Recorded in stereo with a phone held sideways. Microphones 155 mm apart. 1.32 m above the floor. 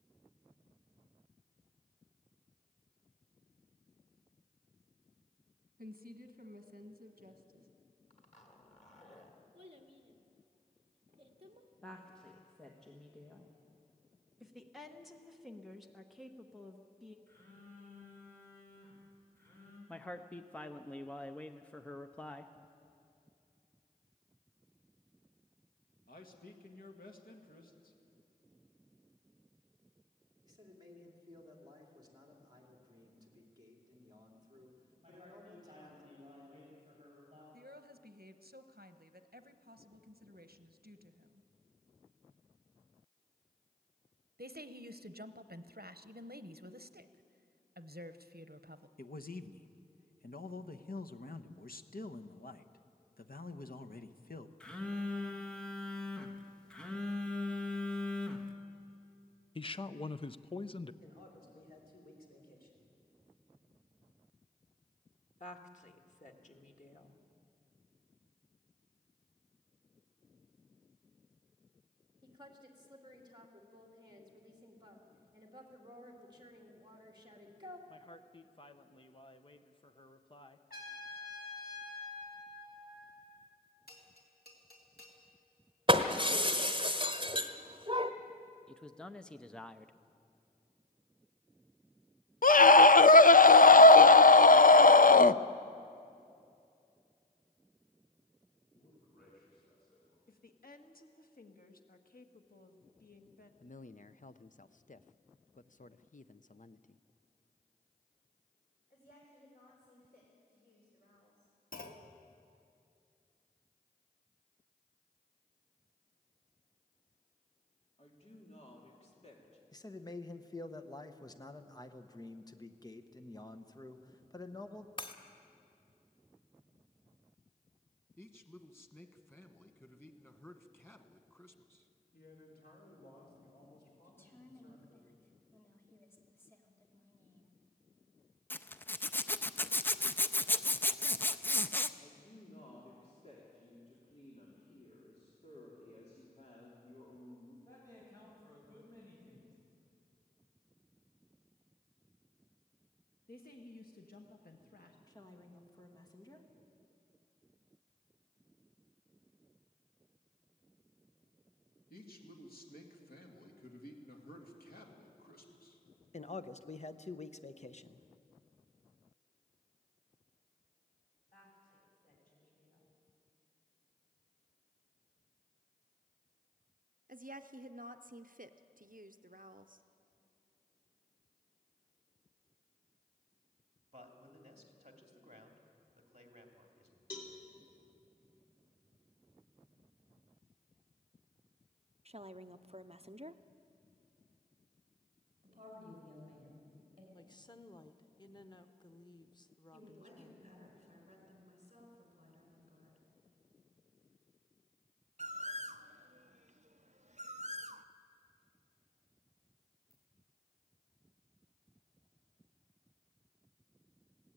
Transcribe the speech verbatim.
Conceded from a sense of justice. Backly, said Jimmy Dale. If the ends of the fingers are capable of being... My heart beat violently while I waited for her reply. I speak in your best interests. He said it made him feel that life was not an idle dream to be gaped and yawned through. My heart beat violently while I waited for her reply. The Earl has behaved so kindly that every possible consideration is due to him. They say he used to jump up and thrash even ladies with a stick, observed Fyodor Pavlovich. It was evening, and although the hills around him were still in the light, the valley was already filled. He shot one of his poisoned... In August, we had two weeks vacation. Factly, said Jimmy Dale. He clutched its slippery top with both hands, releasing Buck, and above the roar of the churning water shouted, "Go!" My heart beat violently while I waited for her reply. It was done as he desired. If the ends of the fingers are capable of being bent... The millionaire held himself stiff, with a sort of heathen solemnity. As yet he had not seen fit to use the rowels. I do not expect... He said it made him feel that life was not an idle dream to be gaped and yawned through, but a noble... Each little snake family could have eaten a herd of cattle at Christmas. He had entirely lost the almost determined when thou hearest the sound of my name. I do not expect you to clean up here as thoroughly as you have your own. That may account for a good many things. They say he used to jump up and thrash. Shall I ring him for a messenger? Each little snake family could have eaten a herd of cattle at Christmas. In August, we had two weeks vacation. As yet he had not seen fit to use the rowels. But when the nest touches the ground, the clay rampart is moved. Shall I ring up for a messenger? The poverty of the young man, and like sunlight in and out the leaves, the robins ring. I read them myself, replied Ermengarde.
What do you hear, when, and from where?
5.8 s a woman speaking: 65° right (ahead or behind), 1.4 m
8.1 s a zipper: 45° left (ahead or behind), 2 m
9.5 s a child speaking: 35° right (ahead or behind), 1.7 m
11.8 s a woman speaking: 5° left (ahead or behind), 1.4 m
14.4 s a woman speaking: centre (ahead or behind), 0.9 m
17.3 s a phone buzzing: 15° left (ahead or behind), 4.5 m
19.9 s a man speaking: 10° left (ahead or behind), 0.6 m
26.1 s a man speaking: 65° left (ahead or behind), 1.8 m
30.4 s a man speaking: 25° right (ahead or behind), 3 m
35.0 s a man speaking: 35° right (ahead or behind), 7.5 m
37.5 s a woman speaking: 80° right, 1.0 m
44.4 s a woman speaking: 85° right, 0.8 m
49.0 s a man speaking: 70° left (ahead or behind), 0.9 m
54.6 s a phone buzzing: 5° left (ahead or behind), 1.3 m
59.5 s a man speaking: 35° left (ahead or behind), 0.6 m
61.0 s a man speaking: 75° left (ahead or behind), 4 m
65.4 s a woman speaking: 50° left (ahead or behind), 1.7 m
72.2 s a woman speaking: 30° right (ahead or behind), 2.5 m
77.9 s a man speaking: 35° left (ahead or behind), 1.0 m
80.7 s a trumpet: 75° left (ahead or behind), 5 m
83.9 s a bell: 90° left, 2.5 m
85.9 s breaking glass: 30° right (ahead or behind), 1.2 m
88.7 s a man speaking: 5° left (ahead or behind), 0.8 m
92.4 s a scream: 60° left (ahead or behind), 0.6 m
98.7 s a man speaking: 90° left, 9 m
100.3 s a woman speaking: 70° left (ahead or behind), 1.4 m
103.6 s a man speaking: 55° left (ahead or behind), 0.6 m
108.9 s a woman speaking: 85° left, 4 m
111.7 s a clunk: 65° left (ahead or behind), 1.5 m
118.0 s a woman speaking: 45° left (ahead or behind), 3.5 m
119.7 s a man speaking: 25° left (ahead or behind), 1.0 m
125.0 s breaking glass: 30° left (ahead or behind), 1.2 m
128.2 s a man speaking: 15° left (ahead or behind), 1.4 m
132.1 s a man speaking: 90° left, 3.5 m
134.0 s a woman speaking: 15° left (ahead or behind), 2.5 m
138.5 s a zipper: 15° left (ahead or behind), 0.6 m
142.0 s a woman speaking: 40° left (ahead or behind), 3 m
147.7 s a man speaking: 20° left (ahead or behind), 9.5 m
153.3 s a woman speaking: 70° left (ahead or behind), 1.2 m
155.1 s a woman speaking: 25° left (ahead or behind), 2 m
161.9 s a man speaking: 75° left (ahead or behind), 2.5 m
166.1 s a man speaking: 45° left (ahead or behind), 0.7 m
171.3 s a woman speaking: 65° left (ahead or behind), 5.5 m
177.1 s a woman speaking: 60° right (ahead or behind), 0.6 m
183.9 s a man speaking: 45° right (ahead or behind), 2.5 m
187.1 s a cowbell: 75° left (ahead or behind), 3 m
192.1 s a woman speaking: 40° right (ahead or behind), 0.6 m
195.4 s a woman speaking: 40° right (ahead or behind), 5 m
197.1 s a woman speaking: 30° left (ahead or behind), 1.0 m
199.7 s a woman speaking: 45° right (ahead or behind), 5 m
205.2 s a bird: 50° right (ahead or behind), 0.5 m
209.9 s a ringtone: 75° left (ahead or behind), 7 m